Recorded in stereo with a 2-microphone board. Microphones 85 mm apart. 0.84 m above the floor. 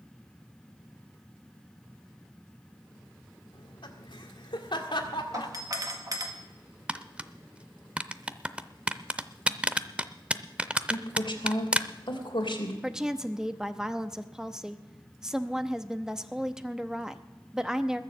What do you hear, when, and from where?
3.5 s laughter: 70° left (ahead or behind), 2 m
5.3 s a doorbell: 45° right (ahead or behind), 1.6 m
6.9 s tapping: 15° right (ahead or behind), 0.5 m
10.9 s a woman speaking: 75° left (ahead or behind), 3 m
12.8 s a woman speaking: 10° right (ahead or behind), 0.7 m